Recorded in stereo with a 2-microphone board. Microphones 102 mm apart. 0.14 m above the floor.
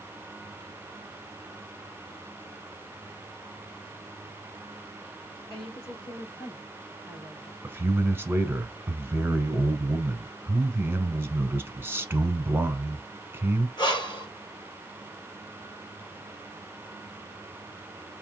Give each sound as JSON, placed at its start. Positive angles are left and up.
{"t": 5.5, "sound": "a woman speaking", "side_deg": 65, "distance_m": 4.0}
{"t": 7.6, "sound": "a man speaking", "side_deg": -25, "distance_m": 1.1}
{"t": 13.8, "sound": "breathing", "side_deg": 50, "distance_m": 1.4}